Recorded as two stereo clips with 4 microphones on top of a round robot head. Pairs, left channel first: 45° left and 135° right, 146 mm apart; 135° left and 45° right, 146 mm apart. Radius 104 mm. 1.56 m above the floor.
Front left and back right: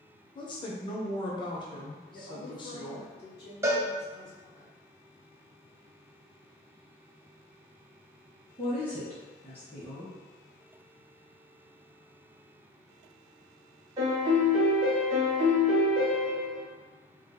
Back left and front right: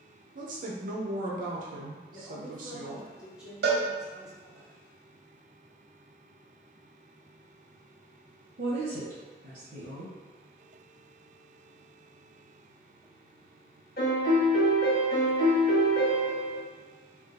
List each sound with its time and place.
0.3 s a woman speaking: 15° right, 0.6 m
2.1 s a woman speaking: 40° left, 1.5 m
3.6 s a cowbell: 60° right, 0.5 m
8.6 s a woman speaking: 15° right, 1.1 m
14.0 s a piano: 160° left, 1.0 m